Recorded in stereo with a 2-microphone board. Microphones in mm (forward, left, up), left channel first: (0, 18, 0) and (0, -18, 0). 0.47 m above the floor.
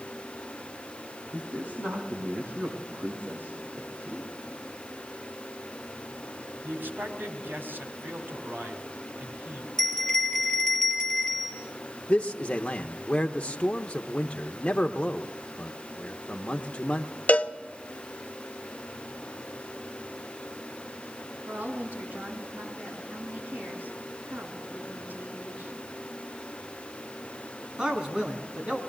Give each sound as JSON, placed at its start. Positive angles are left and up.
{"t": 1.3, "sound": "a man speaking", "side_deg": -40, "distance_m": 4.0}
{"t": 6.6, "sound": "a man speaking", "side_deg": -70, "distance_m": 4.0}
{"t": 9.8, "sound": "a bell", "side_deg": 10, "distance_m": 2.5}
{"t": 12.1, "sound": "a man speaking", "side_deg": 35, "distance_m": 0.9}
{"t": 17.3, "sound": "a cowbell", "side_deg": 40, "distance_m": 0.7}
{"t": 21.4, "sound": "a woman speaking", "side_deg": -55, "distance_m": 6.5}
{"t": 27.8, "sound": "a man speaking", "side_deg": -20, "distance_m": 4.0}